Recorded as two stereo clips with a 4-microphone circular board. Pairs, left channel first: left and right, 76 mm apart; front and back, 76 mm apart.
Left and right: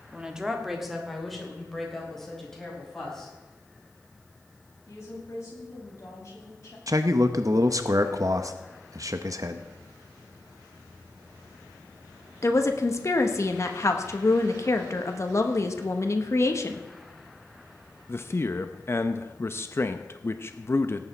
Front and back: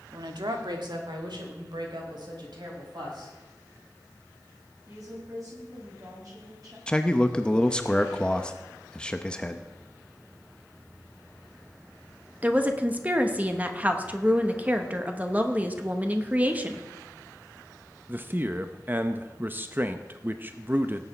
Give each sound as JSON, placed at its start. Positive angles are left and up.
{"t": 0.1, "sound": "a woman speaking", "azimuth_deg": -165, "distance_m": 1.2}
{"t": 4.9, "sound": "a woman speaking", "azimuth_deg": 140, "distance_m": 5.5}
{"t": 6.9, "sound": "a man speaking", "azimuth_deg": -70, "distance_m": 0.7}
{"t": 12.4, "sound": "a woman speaking", "azimuth_deg": 120, "distance_m": 1.1}
{"t": 18.1, "sound": "a man speaking", "azimuth_deg": 130, "distance_m": 0.6}